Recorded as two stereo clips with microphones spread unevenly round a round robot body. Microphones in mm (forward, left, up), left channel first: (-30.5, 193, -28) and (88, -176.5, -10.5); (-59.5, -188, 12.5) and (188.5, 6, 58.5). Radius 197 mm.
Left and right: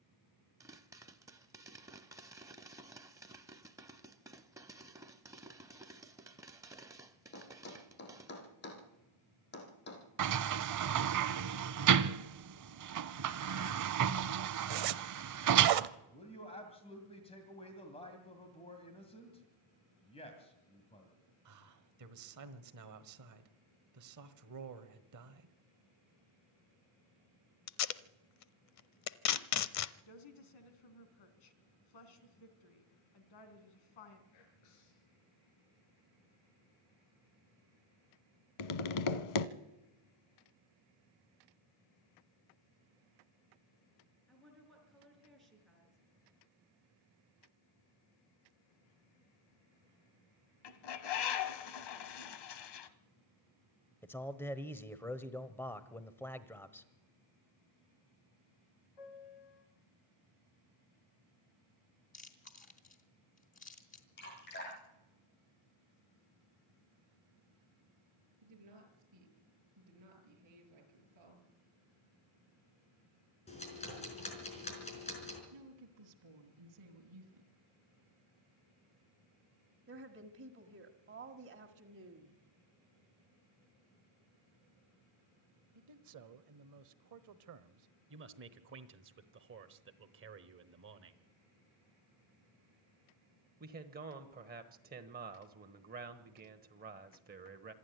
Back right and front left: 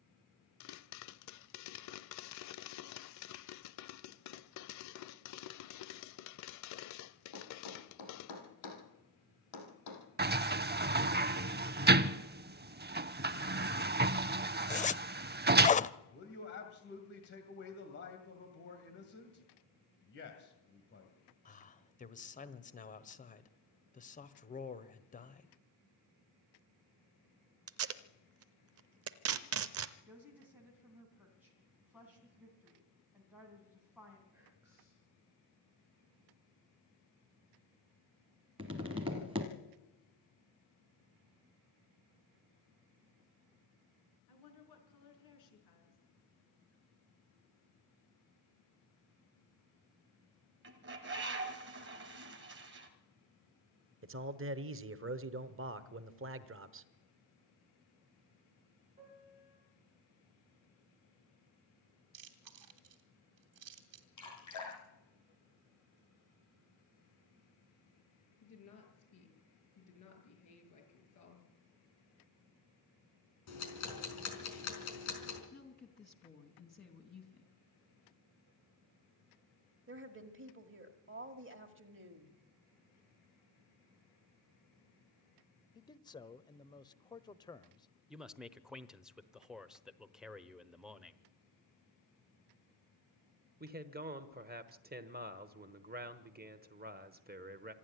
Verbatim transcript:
Will you absolutely take away the life of a poor innocent? Yes, we fight. There was silence now outside. The soft roar had died. Josie descended from her perch, flushed with victory, and darted a defiant I wonder what colored hair she has. It's all dead easy if Rosie don't balk when the flag drops. He did not speak. He did not behave like himself. Now look at this boy and say what you think. There have been people here all the afternoon. He did so in the most cordial terms. You must make acquaintance with the horse that will carry you in the morning. We had gone perhaps ten miles when the ground began to rise very rapidly.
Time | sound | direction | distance
0.6 | a pop | 155° right | 0.6 m
7.3 | a thud | 175° left | 3.5 m
10.2 | a sliding door | 25° right | 0.8 m
14.7 | a zipper | 85° right | 0.7 m
16.1 | a man speaking | straight behind | 2 m
21.4 | a man speaking | 100° right | 1.5 m
27.7 | tape being pulled | 80° left | 0.7 m
30.1 | a woman speaking | 125° left | 3 m
34.3 | whispering | 125° left | 4 m
38.6 | tapping | 115° left | 1.1 m
44.3 | a woman speaking | 165° right | 4.5 m
50.6 | a bird | 100° left | 1.3 m
54.0 | a man speaking | 30° left | 1.2 m
59.0 | a piano | 110° left | 8.5 m
62.1 | chewing | 40° left | 2.5 m
64.2 | dripping | 170° left | 6.5 m
68.4 | a woman speaking | 120° right | 7 m
73.5 | ticking | straight behind | 4.5 m
75.5 | a woman speaking | 90° right | 2.5 m
79.9 | a woman speaking | 15° right | 1.6 m
85.8 | a man speaking | 80° right | 1.0 m
88.1 | a man speaking | 65° right | 1.1 m
93.6 | a man speaking | 15° right | 1.3 m